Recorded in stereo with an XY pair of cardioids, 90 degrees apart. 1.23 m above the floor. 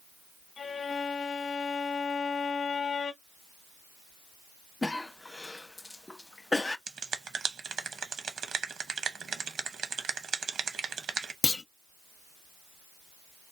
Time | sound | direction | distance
0.6 | a violin | 55° left | 0.9 m
4.8 | a cough | 15° left | 0.6 m
6.9 | a finger snap | 65° right | 0.7 m
11.4 | a clunk | 25° left | 0.6 m